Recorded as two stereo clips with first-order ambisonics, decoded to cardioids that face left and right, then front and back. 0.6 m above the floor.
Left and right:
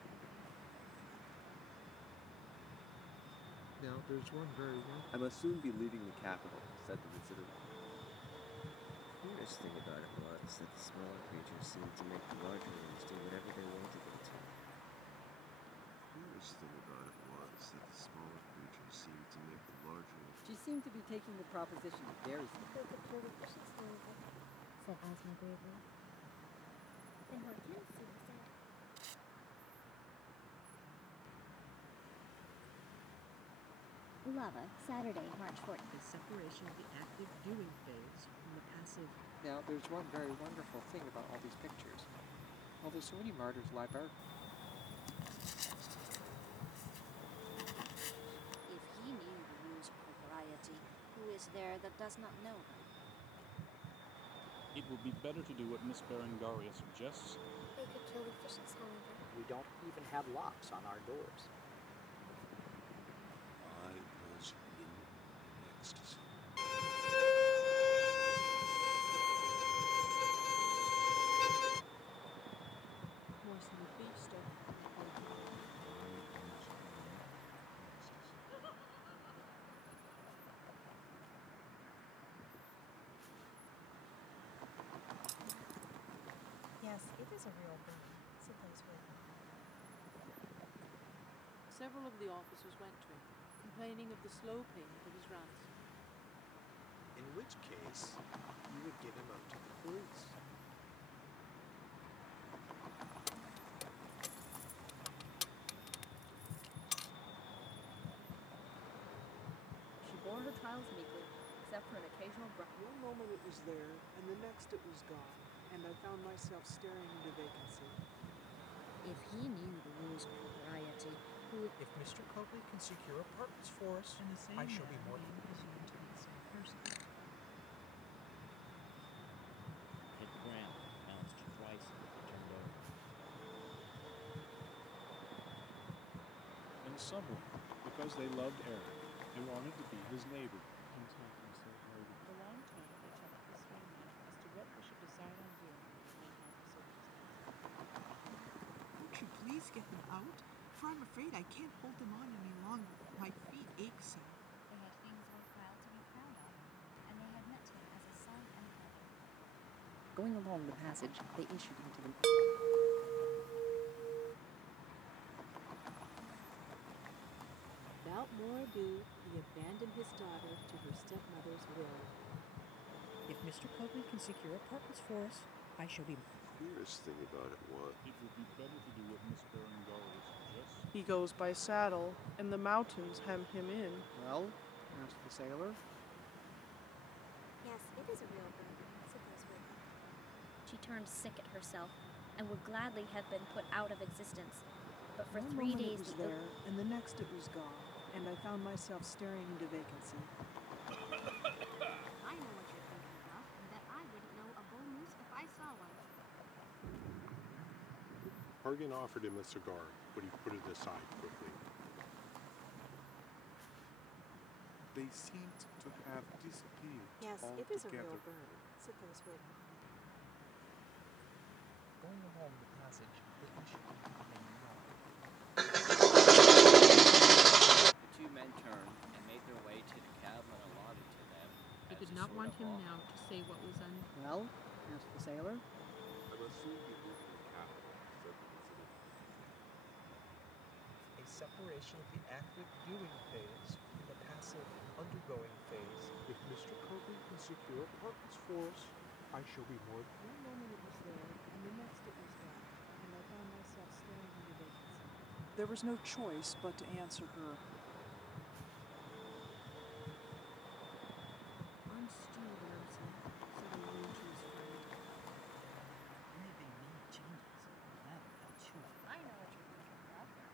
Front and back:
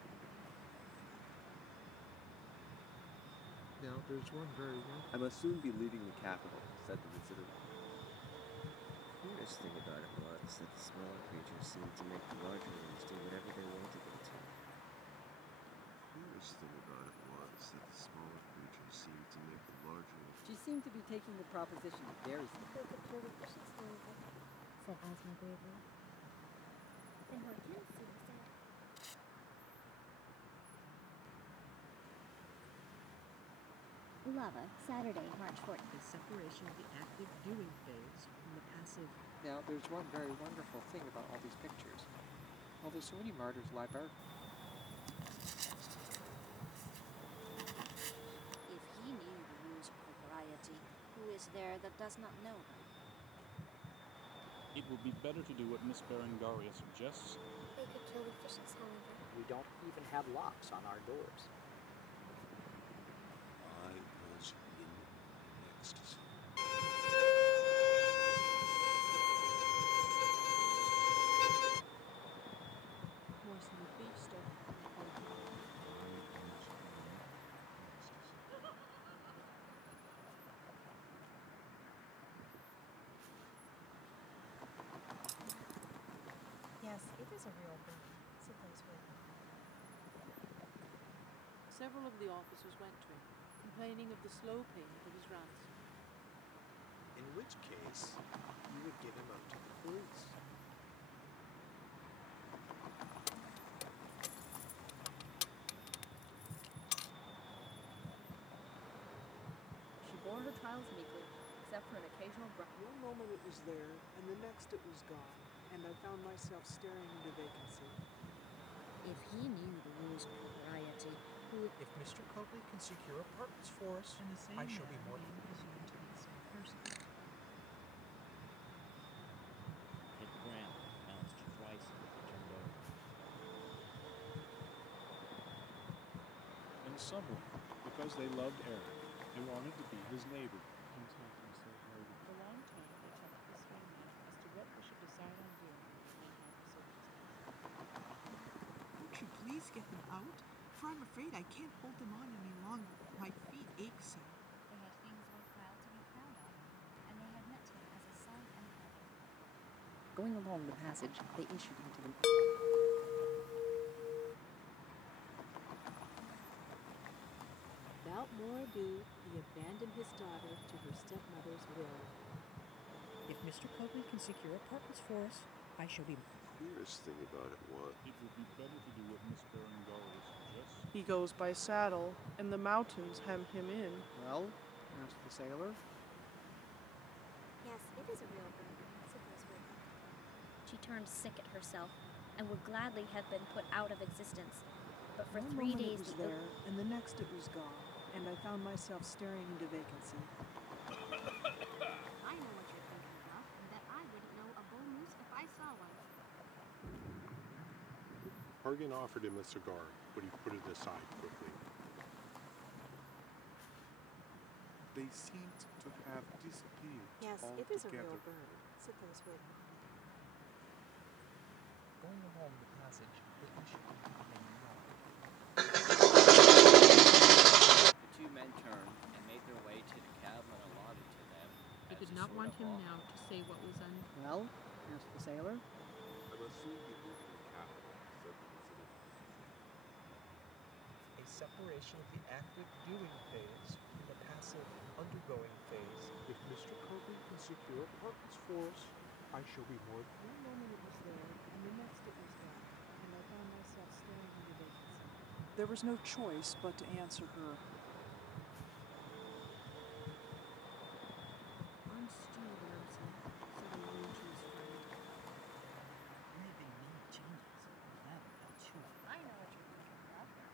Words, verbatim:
Now, there's one very young. I must soon be leaving the capital, said the visitor. The weirdest thing about it was that the smaller creatures seemed to make the larger ones do whatever they wanted them to. The weirdest thing about it was that the smaller creatures seemed to make the larger ones. She seemed to be taking the proposition very seriously. Said Ozma gravely. Then Hortensia said, Lava, Saturday, March fourteenth. The separation of the active doing phase from the passive. Now, there's one very wonderful thing about all these pictures. Although so many martyrs lie buried. If he knew the rules of propriety, who is there that does not know them? It would be better to do what Miss Berengaria suggests. They could kill the fishes, however. We don't even have locks on our doors. I was in ecstasy. More some beach stuff. Yes, it is a real thing. Sit those with. Several of the officers went to him, complaining of the slow payment of his ransom. In which case, you would give him up to the police. She bore her trials meekly, except for an occasional grunt. One moment it was there, and the next it was gone, and I found myself staring into vacancy. If he knew the rules of propriety, who... If Mister Copley can secure apartments for us, in the same I shall be more than presumed to be the same person. Hit the ground, bounced twice, turned over. And someone, because they loved Eric, they wanted to be his neighbor. For a long time, they checked this one as to what we should decide on doing in the circumstances. Won't you please get them out? For I'm afraid I can't hold them on any longer. My feet ache so. They had things worthwhile to be proud of, and they had met him as a son and brother. Going along the passage, they issued into the... Without more ado, he abandoned his daughter to her stepmother's will. If Mister Copley can secure apartments for us, I shall be... The weirdest thing about it was... It would be better to do what Miss Berengaria suggests. He goes by saddle, and the mountains hem him in. Well, asked the sailor. Yes, it is a real burden, suppose we... She turned sick at herself, and would gladly have been put out of existence. But for One three days... it was there, and the next it was gone, and I found myself staring into vacancy. I know what you're thinking of, and that I wouldn't know a bull moose if I saw one. Hargan offered him a cigar, but he put it aside quickly. They seemed to have disappeared. Yes, it is a real bird. Sit those with. Going along the passage, they issued into the main yard. The two men turned and made their way to the cabin allotted to them. They did not want him now to say what was un... Well, asked the sailor. I must soon be leaving the cabin, said the visitor. A separation of the active doing phase from the passive undergoing phase. If Mister Copley can secure apartments for us, I shall be more than... One moment it was there, and the next it was gone, and I found myself staring into vacancy. There was no choice but to answer her. I'm still lonesome, said Owen to his friend. Maybe many changes, but I haven't felt sure. I know what you're thinking of.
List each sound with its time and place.
3.8 s a man speaking: 75° left
5.1 s a man speaking: 25° left
9.0 s a man speaking: 125° left
15.9 s a man speaking: 145° right
20.4 s a man speaking: 25° left
22.7 s a woman speaking: 65° left
27.3 s a woman speaking: 140° left
29.0 s tape being pulled: 80° right
34.2 s a woman speaking: 150° left
35.9 s a man speaking: 130° right
39.4 s a man speaking: 75° left
44.2 s writing: 135° left
48.7 s a woman speaking: 130° right
54.8 s a man speaking: 160° right
57.8 s a woman speaking: 150° left
59.3 s a man speaking: 10° left
63.6 s a man speaking: 10° right
66.6 s a violin: 25° left
73.4 s a woman speaking: 110° left
75.8 s a man speaking: 165° left
78.5 s laughter: 150° left
85.2 s keys jangling: 130° right
86.8 s a woman speaking: 80° left
91.7 s a woman speaking: straight behind
97.2 s a man speaking: 25° left
103.3 s keys jangling: 25° left
110.0 s a woman speaking: 155° right
112.8 s a woman speaking: 55° right
119.0 s a woman speaking: 20° left
121.8 s a man speaking: 100° left
124.2 s a woman speaking: 100° left
126.8 s a camera shutter: 100° left
130.1 s a man speaking: 90° left
136.8 s a man speaking: 30° left
140.8 s a woman speaking: 115° left
142.3 s a woman speaking: 150° right
149.0 s a woman speaking: 100° right
154.7 s a woman speaking: 95° left
160.2 s a man speaking: 110° right
162.2 s a chime: 45° right
167.9 s a woman speaking: 65° right
173.3 s a man speaking: 25° left
176.3 s a man speaking: 60° left
178.1 s a man speaking: 135° right
180.9 s a woman speaking: 130° left
184.2 s a man speaking: 65° right
187.6 s a woman speaking: 85° left
190.7 s a woman speaking: 5° right
195.3 s a woman speaking: 60° left
200.9 s a cough: 50° right
202.2 s a woman speaking: 175° right
206.8 s a splash: 95° right
208.6 s a man speaking: 145° left
214.9 s a man speaking: 120° left
217.2 s a woman speaking: 170° right
222.0 s a man speaking: 145° right
225.6 s a drill: 155° right
228.0 s a man speaking: 130° right
231.9 s a woman speaking: 25° left
234.2 s a man speaking: 175° right
236.3 s a man speaking: 90° right
241.2 s a man speaking: straight behind
246.3 s a man speaking: 35° left
250.2 s a woman speaking: 170° right
255.6 s a woman speaking: 170° right
261.9 s a woman speaking: 45° left
266.3 s a man speaking: 160° right
269.1 s a woman speaking: 155° right